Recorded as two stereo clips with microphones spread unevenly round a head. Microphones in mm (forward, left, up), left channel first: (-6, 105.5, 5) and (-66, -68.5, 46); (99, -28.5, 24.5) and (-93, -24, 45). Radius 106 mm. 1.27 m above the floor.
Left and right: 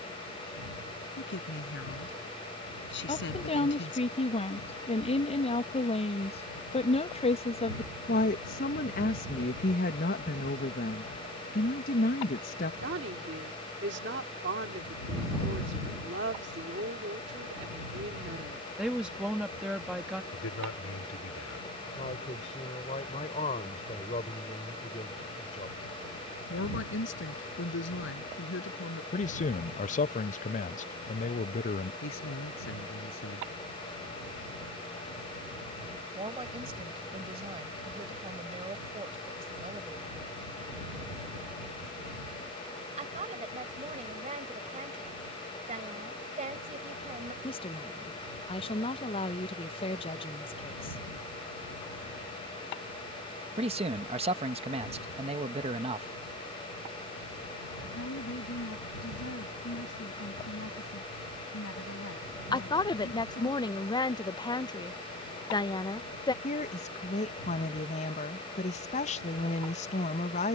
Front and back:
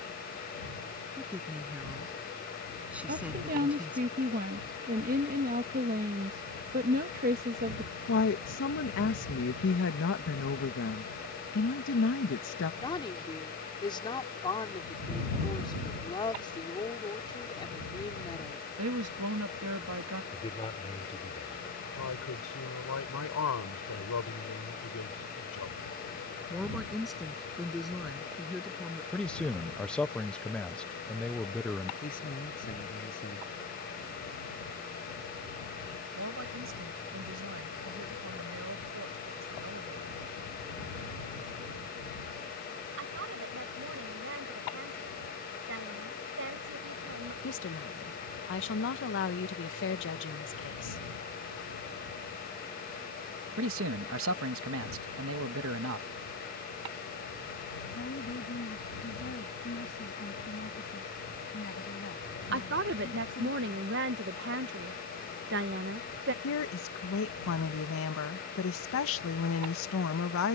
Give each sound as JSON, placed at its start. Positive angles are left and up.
{"t": 1.2, "sound": "a woman speaking", "azimuth_deg": 95}
{"t": 3.1, "sound": "a woman speaking", "azimuth_deg": 125}
{"t": 8.1, "sound": "a woman speaking", "azimuth_deg": 25}
{"t": 12.8, "sound": "a woman speaking", "azimuth_deg": -70}
{"t": 18.8, "sound": "a woman speaking", "azimuth_deg": 165}
{"t": 20.3, "sound": "a man speaking", "azimuth_deg": 65}
{"t": 21.9, "sound": "a man speaking", "azimuth_deg": 5}
{"t": 26.5, "sound": "a woman speaking", "azimuth_deg": 90}
{"t": 29.1, "sound": "a man speaking", "azimuth_deg": 75}
{"t": 32.0, "sound": "a man speaking", "azimuth_deg": 50}
{"t": 36.1, "sound": "a woman speaking", "azimuth_deg": -170}
{"t": 43.0, "sound": "a woman speaking", "azimuth_deg": -160}
{"t": 47.4, "sound": "a woman speaking", "azimuth_deg": 10}
{"t": 53.6, "sound": "a man speaking", "azimuth_deg": -170}
{"t": 57.9, "sound": "a woman speaking", "azimuth_deg": 40}
{"t": 62.5, "sound": "a woman speaking", "azimuth_deg": 140}
{"t": 66.4, "sound": "a woman speaking", "azimuth_deg": 15}